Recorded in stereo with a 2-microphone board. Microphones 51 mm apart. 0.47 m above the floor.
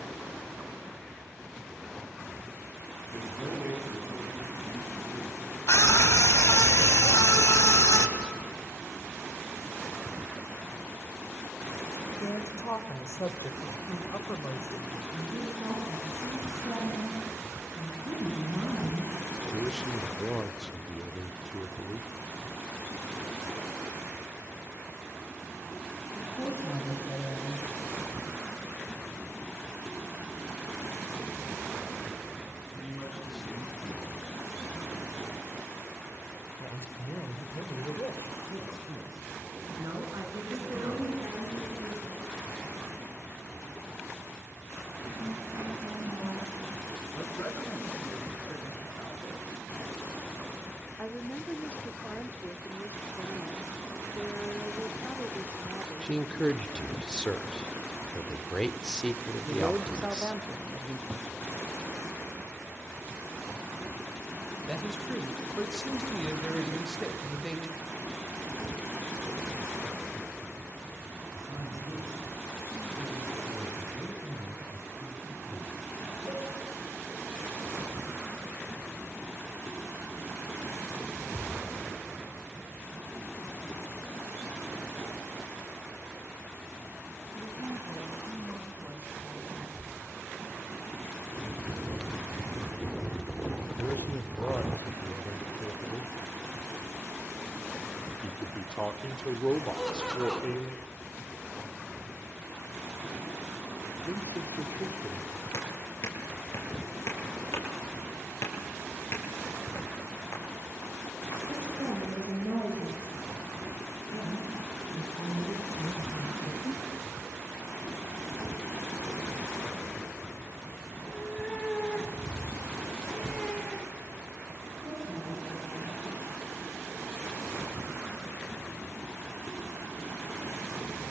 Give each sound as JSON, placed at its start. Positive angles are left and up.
{"t": 3.1, "sound": "a man speaking", "side_deg": -55, "distance_m": 7.5}
{"t": 5.7, "sound": "a scream", "side_deg": 70, "distance_m": 4.0}
{"t": 11.9, "sound": "a woman speaking", "side_deg": 55, "distance_m": 2.0}
{"t": 15.1, "sound": "a woman speaking", "side_deg": -75, "distance_m": 6.0}
{"t": 19.5, "sound": "a man speaking", "side_deg": -10, "distance_m": 0.8}
{"t": 26.1, "sound": "a woman speaking", "side_deg": 35, "distance_m": 4.0}
{"t": 32.8, "sound": "a man speaking", "side_deg": -5, "distance_m": 4.5}
{"t": 36.6, "sound": "a man speaking", "side_deg": 55, "distance_m": 2.0}
{"t": 38.5, "sound": "a man speaking", "side_deg": -80, "distance_m": 4.5}
{"t": 40.5, "sound": "a woman speaking", "side_deg": -70, "distance_m": 7.0}
{"t": 45.2, "sound": "a woman speaking", "side_deg": -70, "distance_m": 5.5}
{"t": 47.1, "sound": "a woman speaking", "side_deg": 40, "distance_m": 6.5}
{"t": 51.0, "sound": "a woman speaking", "side_deg": 30, "distance_m": 1.0}
{"t": 56.0, "sound": "a man speaking", "side_deg": 15, "distance_m": 1.1}
{"t": 59.5, "sound": "a man speaking", "side_deg": -20, "distance_m": 0.8}
{"t": 61.1, "sound": "a cupboard door", "side_deg": -15, "distance_m": 3.0}
{"t": 64.6, "sound": "a man speaking", "side_deg": 10, "distance_m": 2.0}
{"t": 71.3, "sound": "a man speaking", "side_deg": -75, "distance_m": 6.5}
{"t": 76.3, "sound": "a cowbell", "side_deg": -70, "distance_m": 5.0}
{"t": 81.3, "sound": "a thud", "side_deg": -50, "distance_m": 8.5}
{"t": 87.3, "sound": "a woman speaking", "side_deg": -30, "distance_m": 4.5}
{"t": 89.7, "sound": "a thud", "side_deg": 80, "distance_m": 8.0}
{"t": 91.4, "sound": "snoring", "side_deg": -5, "distance_m": 0.6}
{"t": 93.8, "sound": "a man speaking", "side_deg": 35, "distance_m": 1.1}
{"t": 98.2, "sound": "a man speaking", "side_deg": 15, "distance_m": 0.9}
{"t": 99.8, "sound": "laughter", "side_deg": -10, "distance_m": 4.5}
{"t": 104.0, "sound": "a man speaking", "side_deg": -40, "distance_m": 1.3}
{"t": 105.5, "sound": "hammering", "side_deg": 60, "distance_m": 5.0}
{"t": 111.5, "sound": "a woman speaking", "side_deg": -45, "distance_m": 7.0}
{"t": 114.1, "sound": "a woman speaking", "side_deg": 75, "distance_m": 5.0}
{"t": 120.9, "sound": "a cat meowing", "side_deg": 15, "distance_m": 4.0}
{"t": 124.6, "sound": "a woman speaking", "side_deg": -80, "distance_m": 7.0}